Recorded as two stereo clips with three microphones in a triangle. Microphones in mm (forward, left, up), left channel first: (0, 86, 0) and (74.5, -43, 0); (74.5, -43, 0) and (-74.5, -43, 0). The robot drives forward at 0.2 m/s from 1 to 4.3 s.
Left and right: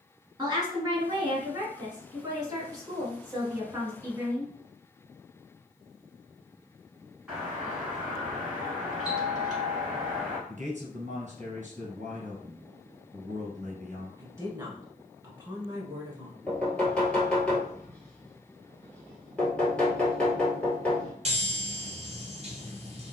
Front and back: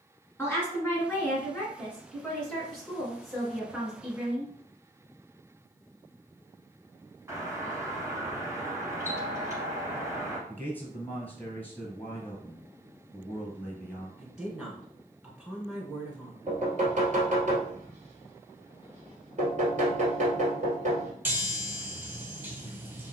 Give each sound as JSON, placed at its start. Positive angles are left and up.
{"t": 0.4, "sound": "a woman speaking", "azimuth_deg": -55, "distance_m": 1.8}
{"t": 7.3, "sound": "a doorbell", "azimuth_deg": -140, "distance_m": 1.5}
{"t": 10.5, "sound": "a man speaking", "azimuth_deg": -75, "distance_m": 1.8}
{"t": 14.2, "sound": "a woman speaking", "azimuth_deg": -100, "distance_m": 1.2}
{"t": 16.5, "sound": "knocking", "azimuth_deg": -160, "distance_m": 1.6}
{"t": 21.2, "sound": "a chime", "azimuth_deg": -105, "distance_m": 0.8}